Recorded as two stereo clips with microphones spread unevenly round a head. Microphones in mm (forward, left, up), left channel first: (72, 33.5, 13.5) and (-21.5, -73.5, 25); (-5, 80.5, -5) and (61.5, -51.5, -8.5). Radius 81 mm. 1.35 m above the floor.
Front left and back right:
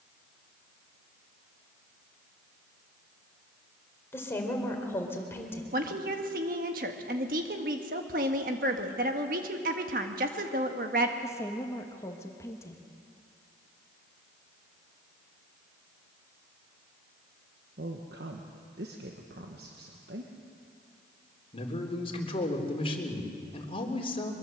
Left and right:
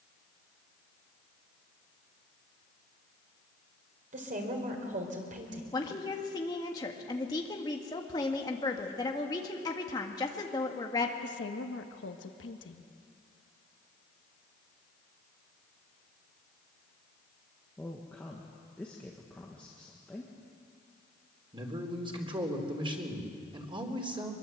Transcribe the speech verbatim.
The same remark holds in painting. One can hear the singing in church, and the deacon reads so plainly and verbally that it will reach him every time, just as though it were read. The same remark holds in painting. Oh, come. This gave a promise of something. Never lose control of the machine, and always sound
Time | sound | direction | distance
4.1 | a woman speaking | 25° right | 4 m
5.7 | a woman speaking | 175° right | 1.8 m
11.2 | a woman speaking | 125° left | 1.6 m
17.8 | a woman speaking | 160° right | 1.6 m
21.5 | a man speaking | 5° right | 3.5 m